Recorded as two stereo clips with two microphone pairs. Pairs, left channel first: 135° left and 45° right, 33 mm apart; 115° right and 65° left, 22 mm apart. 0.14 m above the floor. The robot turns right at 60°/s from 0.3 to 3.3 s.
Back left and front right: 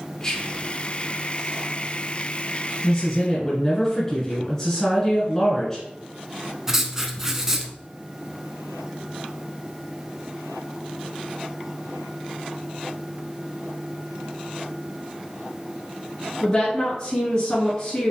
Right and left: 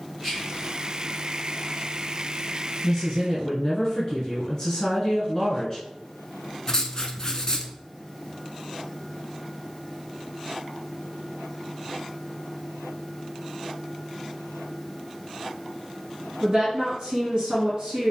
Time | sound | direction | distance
0.2 | whispering | 140° left | 1.7 m
2.8 | a woman speaking | 165° left | 1.4 m
6.7 | writing | 95° right | 0.6 m
16.4 | a woman speaking | 95° left | 2 m